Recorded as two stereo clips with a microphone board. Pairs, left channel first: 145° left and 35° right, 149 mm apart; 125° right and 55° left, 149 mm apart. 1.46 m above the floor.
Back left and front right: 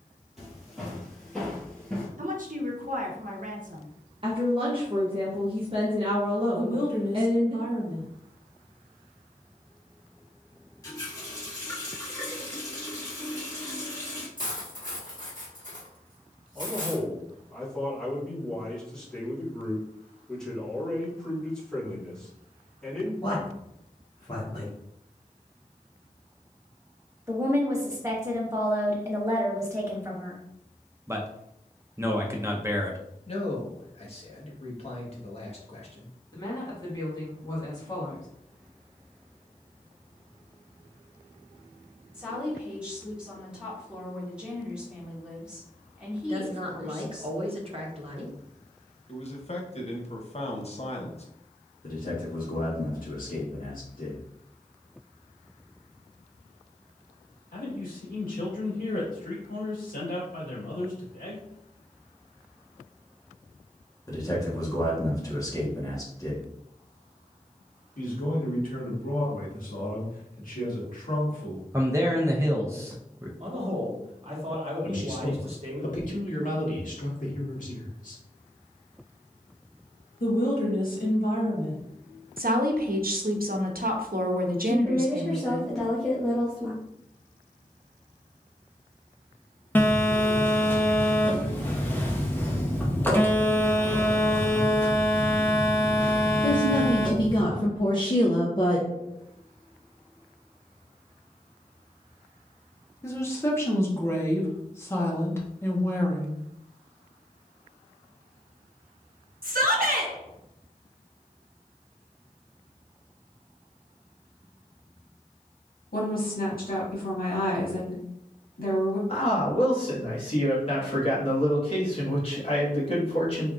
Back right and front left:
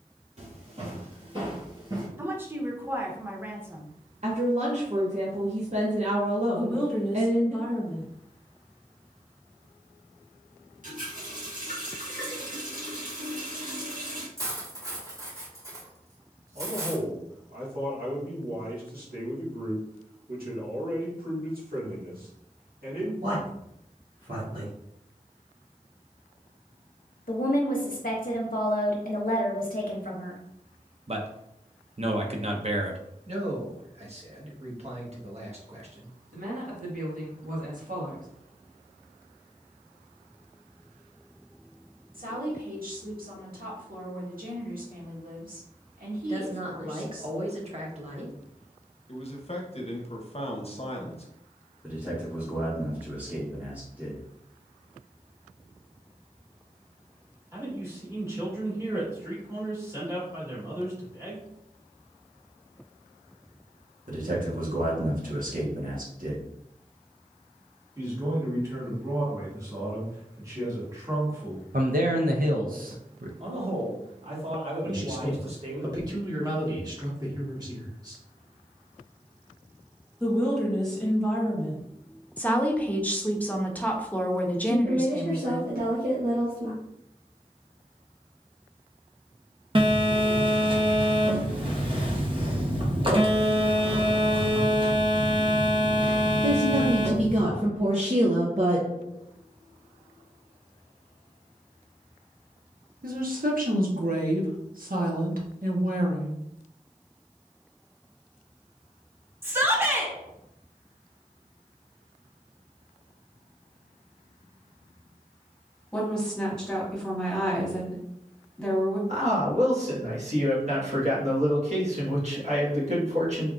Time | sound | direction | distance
0.4 | footsteps | 55° left | 2 m
2.2 | a woman speaking | 20° right | 0.9 m
4.2 | a woman speaking | 15° left | 0.8 m
6.5 | a woman speaking | 150° left | 1.3 m
10.8 | a running tap | 80° left | 1.5 m
14.4 | cutlery clinking | 120° left | 2.0 m
16.6 | a man speaking | 60° left | 1.8 m
23.2 | a man speaking | 85° left | 1.5 m
27.3 | a woman speaking | 105° right | 0.8 m
31.1 | a man speaking | 30° left | 0.5 m
33.3 | a man speaking | 100° left | 1.3 m
36.3 | a woman speaking | 80° left | 1.7 m
42.1 | a woman speaking | 50° left | 1.4 m
46.3 | a woman speaking | 15° left | 1.1 m
49.1 | a man speaking | 170° right | 0.8 m
51.8 | a man speaking | 135° left | 1.1 m
57.5 | a man speaking | 125° left | 2 m
64.1 | a man speaking | 80° left | 1.3 m
68.0 | a man speaking | 125° left | 1.5 m
71.7 | a man speaking | 35° left | 0.5 m
73.4 | a man speaking | 10° left | 1.3 m
74.8 | a man speaking | 120° left | 1.4 m
80.2 | a woman speaking | 150° left | 1.5 m
82.4 | a woman speaking | 45° right | 0.7 m
84.7 | a woman speaking | 60° left | 1.0 m
89.8 | a phone buzzing | 75° left | 0.8 m
96.4 | a woman speaking | 90° left | 0.6 m
103.0 | a woman speaking | 70° left | 1.0 m
109.4 | a shout | 20° right | 1.1 m
115.9 | a woman speaking | 150° left | 1.5 m
119.1 | a man speaking | 95° left | 1.6 m